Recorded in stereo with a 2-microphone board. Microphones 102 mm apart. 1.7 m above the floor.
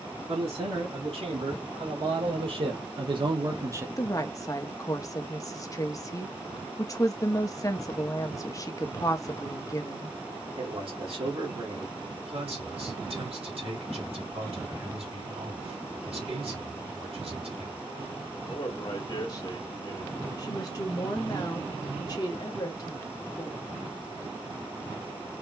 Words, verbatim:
From the center of the chamber hung a model of a ship of his own workmanship. The right side, of course, said Missus Tracy, which was the most sensible answer she could possibly have given. It was the Silver Braid. Clausius attempts to take Jetapata and his people home. Ascasi marches into them. I wasn't right there, so yeah. She was due more now than she had ever attempted before.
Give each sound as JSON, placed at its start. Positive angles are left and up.
{"t": 0.3, "sound": "a man speaking", "side_deg": -75, "distance_m": 2.5}
{"t": 4.0, "sound": "a woman speaking", "side_deg": 35, "distance_m": 0.9}
{"t": 10.6, "sound": "a man speaking", "side_deg": -65, "distance_m": 1.9}
{"t": 12.3, "sound": "a man speaking", "side_deg": -70, "distance_m": 2.5}
{"t": 18.5, "sound": "a man speaking", "side_deg": 35, "distance_m": 1.5}
{"t": 20.4, "sound": "a woman speaking", "side_deg": 40, "distance_m": 1.6}